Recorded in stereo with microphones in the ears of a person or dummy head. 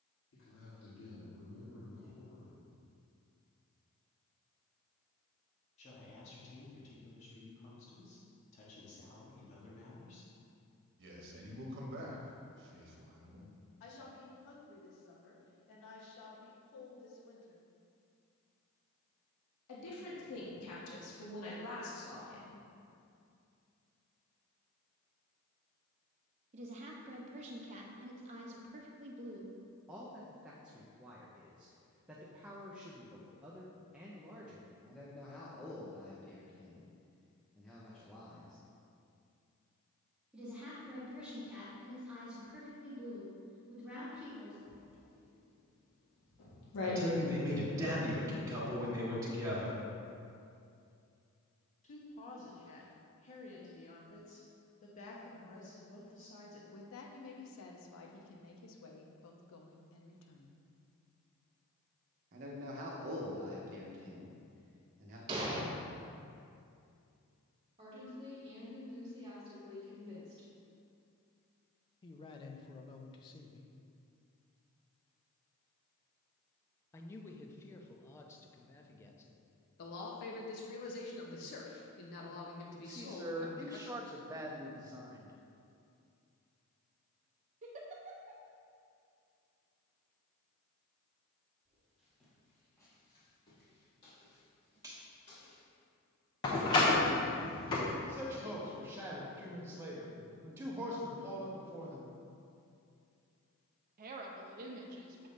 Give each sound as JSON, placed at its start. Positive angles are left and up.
{"t": 0.3, "sound": "a man speaking", "side_deg": 65, "distance_m": 1.6}
{"t": 5.8, "sound": "a woman speaking", "side_deg": 40, "distance_m": 1.2}
{"t": 11.0, "sound": "a man speaking", "side_deg": -65, "distance_m": 1.2}
{"t": 13.8, "sound": "a woman speaking", "side_deg": 65, "distance_m": 1.3}
{"t": 19.7, "sound": "a woman speaking", "side_deg": 85, "distance_m": 1.2}
{"t": 26.5, "sound": "a woman speaking", "side_deg": -40, "distance_m": 0.9}
{"t": 29.9, "sound": "a man speaking", "side_deg": -10, "distance_m": 0.5}
{"t": 34.9, "sound": "a man speaking", "side_deg": 0, "distance_m": 0.7}
{"t": 40.3, "sound": "a woman speaking", "side_deg": -5, "distance_m": 1.6}
{"t": 44.6, "sound": "writing", "side_deg": 75, "distance_m": 1.5}
{"t": 46.8, "sound": "a man speaking", "side_deg": -20, "distance_m": 1.9}
{"t": 51.8, "sound": "a woman speaking", "side_deg": 35, "distance_m": 1.1}
{"t": 56.7, "sound": "a woman speaking", "side_deg": 70, "distance_m": 0.9}
{"t": 62.3, "sound": "a man speaking", "side_deg": -50, "distance_m": 1.0}
{"t": 65.3, "sound": "an explosion", "side_deg": -30, "distance_m": 0.8}
{"t": 67.8, "sound": "a woman speaking", "side_deg": -35, "distance_m": 1.7}
{"t": 72.0, "sound": "a man speaking", "side_deg": 25, "distance_m": 0.6}
{"t": 76.9, "sound": "a man speaking", "side_deg": 15, "distance_m": 0.6}
{"t": 79.8, "sound": "a man speaking", "side_deg": 55, "distance_m": 1.0}
{"t": 82.8, "sound": "a man speaking", "side_deg": -20, "distance_m": 0.6}
{"t": 87.6, "sound": "a giggle", "side_deg": -45, "distance_m": 0.8}
{"t": 91.7, "sound": "footsteps", "side_deg": -15, "distance_m": 1.9}
{"t": 94.8, "sound": "a crack", "side_deg": -20, "distance_m": 0.9}
{"t": 96.4, "sound": "a door slam", "side_deg": 15, "distance_m": 0.7}
{"t": 98.0, "sound": "a man speaking", "side_deg": -15, "distance_m": 1.3}
{"t": 104.0, "sound": "a woman speaking", "side_deg": -50, "distance_m": 0.8}